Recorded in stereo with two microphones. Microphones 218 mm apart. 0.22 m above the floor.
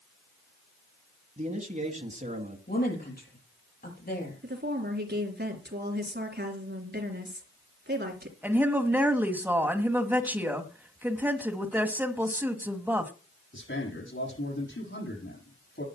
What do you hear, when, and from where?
1.4 s a man speaking: 35° right (ahead or behind), 2 m
2.7 s a woman speaking: 45° left (ahead or behind), 6.5 m
4.4 s a woman speaking: 50° right (ahead or behind), 3.5 m
8.4 s a woman speaking: 10° right (ahead or behind), 1.5 m
13.5 s a man speaking: 60° left (ahead or behind), 8 m